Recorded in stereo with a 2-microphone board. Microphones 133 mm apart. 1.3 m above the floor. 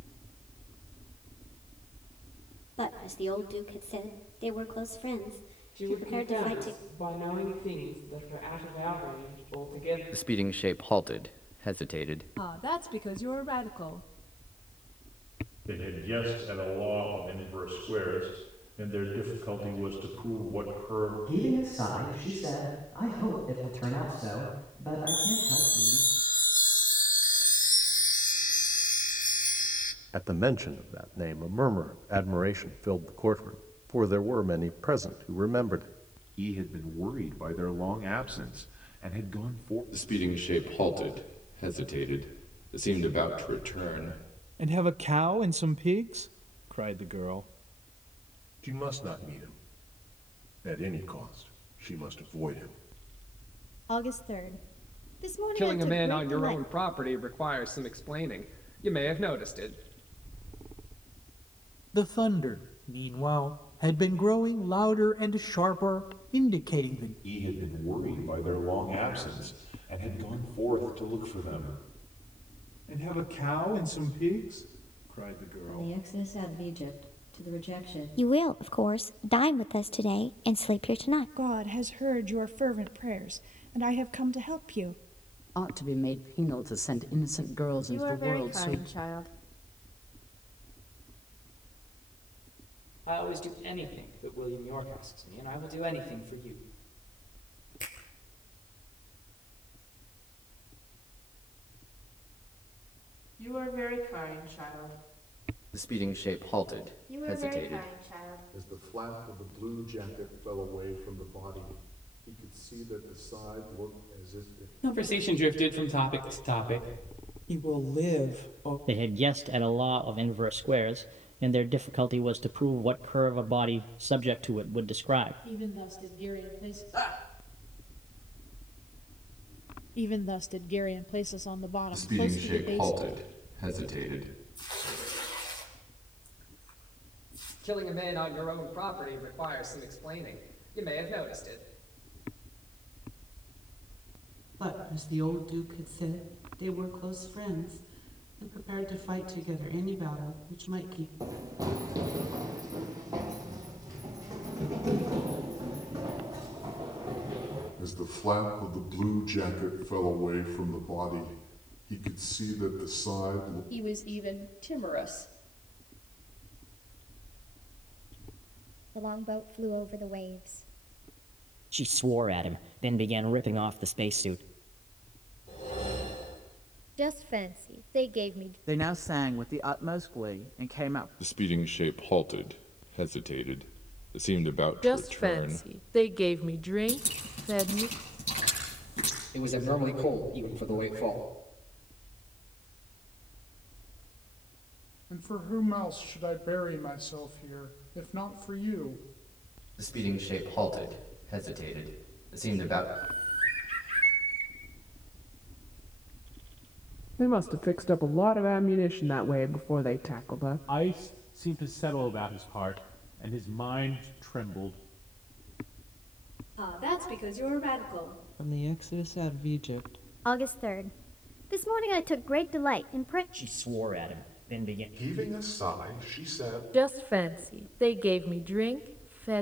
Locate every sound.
2.8 s a woman speaking: 50° left (ahead or behind), 3 m
5.8 s a woman speaking: 75° left (ahead or behind), 6 m
10.1 s a man speaking: 10° left (ahead or behind), 0.6 m
12.4 s a woman speaking: 35° left (ahead or behind), 1.8 m
15.7 s a man speaking: 15° right (ahead or behind), 7.5 m
21.3 s a man speaking: 15° left (ahead or behind), 9 m
25.1 s a chime: 85° left, 1.0 m
30.1 s a man speaking: 25° right (ahead or behind), 1.0 m
36.4 s a man speaking: 10° right (ahead or behind), 2 m
39.9 s a man speaking: 80° left, 3 m
44.6 s a man speaking: 60° right (ahead or behind), 0.6 m
48.6 s a man speaking: 15° right (ahead or behind), 2 m
53.9 s a woman speaking: 60° left (ahead or behind), 1.3 m
55.5 s a man speaking: 10° left (ahead or behind), 1.2 m
61.9 s a man speaking: 30° left (ahead or behind), 1.1 m
67.2 s a man speaking: 70° left (ahead or behind), 8.5 m
72.9 s a man speaking: 80° left, 2.5 m
75.7 s a woman speaking: 55° left (ahead or behind), 2 m
78.2 s a woman speaking: 45° left (ahead or behind), 0.5 m
81.4 s a woman speaking: 75° right (ahead or behind), 0.9 m
85.5 s a woman speaking: 25° left (ahead or behind), 1.2 m
87.9 s a woman speaking: 35° left (ahead or behind), 1.2 m
93.1 s a man speaking: 85° left, 5.5 m
97.8 s a finger snap: 80° left, 3.5 m
103.4 s a woman speaking: 15° left (ahead or behind), 10 m
105.7 s a man speaking: 20° left (ahead or behind), 1.9 m
107.1 s a woman speaking: 10° right (ahead or behind), 10 m
108.5 s a man speaking: 35° right (ahead or behind), 4.5 m
114.8 s a man speaking: 80° left, 3.5 m
117.5 s a woman speaking: 65° left (ahead or behind), 2.5 m
118.9 s a man speaking: 60° right (ahead or behind), 0.5 m
125.4 s a woman speaking: 70° left (ahead or behind), 9.5 m
126.9 s a shout: 25° left (ahead or behind), 4 m
130.0 s a woman speaking: 65° left (ahead or behind), 0.6 m
131.9 s a man speaking: 25° right (ahead or behind), 7.5 m
134.6 s tearing paper: 35° left (ahead or behind), 4 m
137.6 s a man speaking: 30° left (ahead or behind), 6.5 m
144.6 s a woman speaking: 35° right (ahead or behind), 5 m
151.2 s running footsteps: 25° right (ahead or behind), 1.7 m
157.8 s a man speaking: 30° left (ahead or behind), 8 m
163.7 s a woman speaking: 80° left, 2.5 m
168.9 s a woman speaking: 80° right, 0.9 m
171.7 s a man speaking: 55° right (ahead or behind), 0.6 m
175.5 s a whoosh: 70° left (ahead or behind), 6 m
177.0 s a woman speaking: 80° right, 0.6 m
178.7 s a woman speaking: 25° right (ahead or behind), 0.5 m
181.2 s a man speaking: 60° left (ahead or behind), 1.0 m
184.8 s a woman speaking: 5° left (ahead or behind), 0.7 m
186.9 s dripping: 80° left, 8 m
189.3 s a man speaking: 70° left (ahead or behind), 7.5 m
195.1 s a man speaking: 35° left (ahead or behind), 2.5 m
199.8 s a man speaking: 25° left (ahead or behind), 6.5 m
202.9 s a bird: 45° right (ahead or behind), 2 m
207.2 s a woman speaking: 15° left (ahead or behind), 0.8 m
210.7 s a man speaking: 25° left (ahead or behind), 1.1 m
216.6 s a woman speaking: 85° left, 4 m
218.4 s a woman speaking: 55° left (ahead or behind), 0.7 m
220.2 s a woman speaking: 10° left (ahead or behind), 0.7 m
223.3 s a man speaking: 80° right, 2 m
225.0 s a man speaking: 20° right (ahead or behind), 6.5 m
226.7 s a woman speaking: 15° right (ahead or behind), 1.2 m